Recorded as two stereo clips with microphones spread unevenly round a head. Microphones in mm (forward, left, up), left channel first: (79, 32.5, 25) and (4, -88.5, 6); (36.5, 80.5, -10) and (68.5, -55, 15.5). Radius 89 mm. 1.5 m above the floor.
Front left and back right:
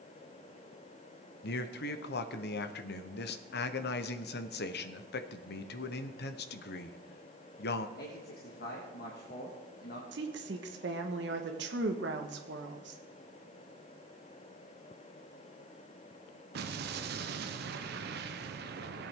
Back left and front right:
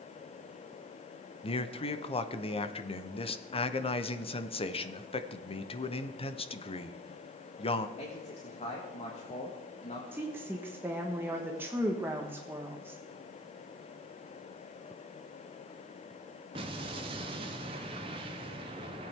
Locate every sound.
1.4 s a man speaking: 55° left, 0.8 m
8.0 s a man speaking: 60° left, 1.5 m
10.1 s a woman speaking: 155° right, 1.1 m
16.6 s an explosion: 140° right, 0.7 m